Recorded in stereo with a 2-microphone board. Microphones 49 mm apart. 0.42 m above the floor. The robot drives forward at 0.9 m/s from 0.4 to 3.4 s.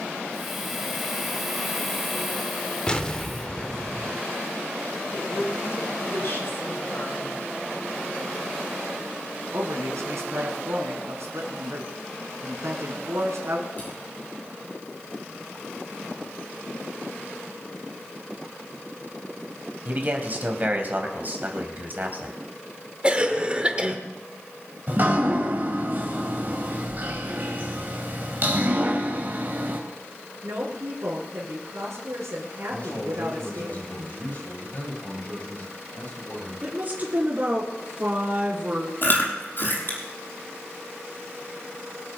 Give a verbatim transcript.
Overuse we start forming of split number and taking force out. He began to stow various articles snugly into his knapsack. No people can be prosperous and happy without escaping. It must have been about five or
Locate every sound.
2.9 s an explosion: 20° left (ahead or behind), 1.3 m; by 4.2 s 15° left (ahead or behind), 1.5 m
5.1 s a woman speaking: 55° left (ahead or behind), 4 m
9.5 s a man speaking: 70° right (ahead or behind), 3.5 m
13.8 s a camera shutter: 40° left (ahead or behind), 6.5 m
19.9 s a man speaking: 40° right (ahead or behind), 2.5 m
23.0 s a cough: 20° right (ahead or behind), 1.4 m
24.9 s dripping: 40° right (ahead or behind), 2.5 m
30.4 s a woman speaking: 75° right (ahead or behind), 5 m
32.7 s a man speaking: 40° left (ahead or behind), 10 m
36.6 s a woman speaking: 35° right (ahead or behind), 5 m
39.0 s chewing: 50° left (ahead or behind), 3.5 m